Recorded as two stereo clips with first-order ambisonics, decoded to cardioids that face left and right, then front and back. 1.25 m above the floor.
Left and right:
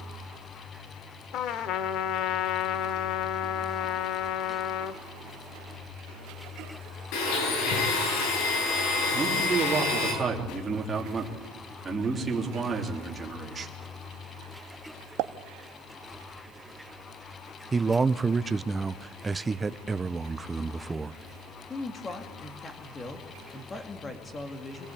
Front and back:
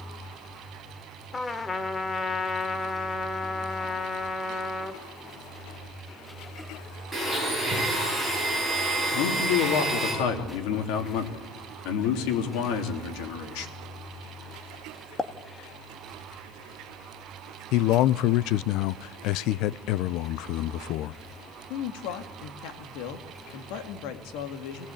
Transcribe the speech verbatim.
One could do a lot with a title, even without money, and Lucy was wise in her generation. He longed for riches now as he had ever longed for them before. Queen Trot and Captain Bill and Button Bright saw the vision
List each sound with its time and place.
1.3 s a trumpet: 75° left, 1.1 m
7.1 s a blender: 90° left, 8.5 m
9.1 s a man speaking: 15° right, 3 m
15.2 s a pop: 75° right, 1.0 m
17.7 s a man speaking: 15° right, 0.5 m
21.7 s a woman speaking: 20° left, 2.5 m